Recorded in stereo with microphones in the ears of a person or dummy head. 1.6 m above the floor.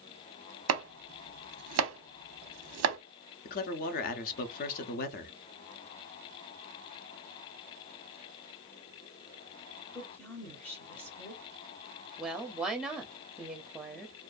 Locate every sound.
0.7 s chopping: 75° right (ahead or behind), 0.6 m
3.5 s a man speaking: 40° left (ahead or behind), 0.6 m
9.9 s a woman speaking: 10° left (ahead or behind), 1.3 m
12.2 s a woman speaking: 10° right (ahead or behind), 0.6 m